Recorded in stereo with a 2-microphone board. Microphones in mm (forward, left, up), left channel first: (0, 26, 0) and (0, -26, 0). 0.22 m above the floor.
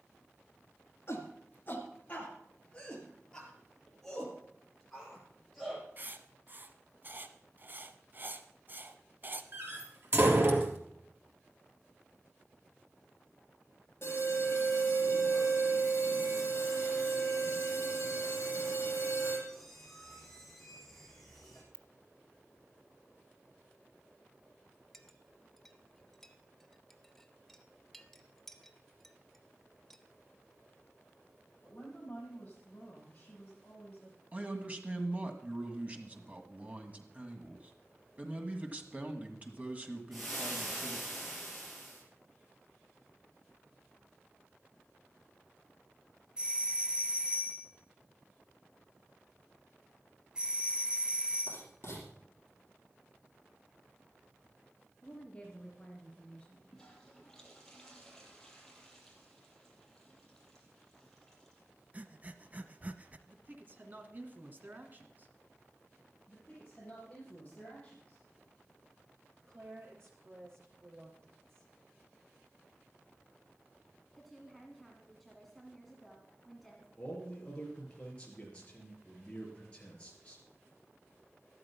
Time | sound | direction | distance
1.1 | a shout | 50° left (ahead or behind) | 3.5 m
6.0 | writing | 45° right (ahead or behind) | 0.9 m
9.5 | a door slam | 55° right (ahead or behind) | 3 m
14.0 | an alarm | 45° left (ahead or behind) | 7 m
19.5 | a squeak | centre (ahead or behind) | 3.5 m
21.7 | a ringtone | 15° right (ahead or behind) | 0.9 m
24.9 | a clink | 5° left (ahead or behind) | 1.0 m
31.6 | a woman speaking | 25° left (ahead or behind) | 9.5 m
34.3 | a man speaking | 30° right (ahead or behind) | 1.7 m
40.1 | frying | centre (ahead or behind) | 6 m
46.4 | a doorbell | 20° right (ahead or behind) | 1.9 m
51.5 | writing | 45° left (ahead or behind) | 7 m
55.0 | a woman speaking | 15° left (ahead or behind) | 3 m
56.7 | a toilet flushing | 10° left (ahead or behind) | 3 m
61.9 | breathing | 30° right (ahead or behind) | 0.7 m
63.3 | a man speaking | 40° right (ahead or behind) | 2.0 m
66.3 | a man speaking | 25° left (ahead or behind) | 7 m
69.5 | a woman speaking | 55° right (ahead or behind) | 5 m
74.2 | a woman speaking | centre (ahead or behind) | 1.8 m
77.0 | a man speaking | 20° left (ahead or behind) | 5.5 m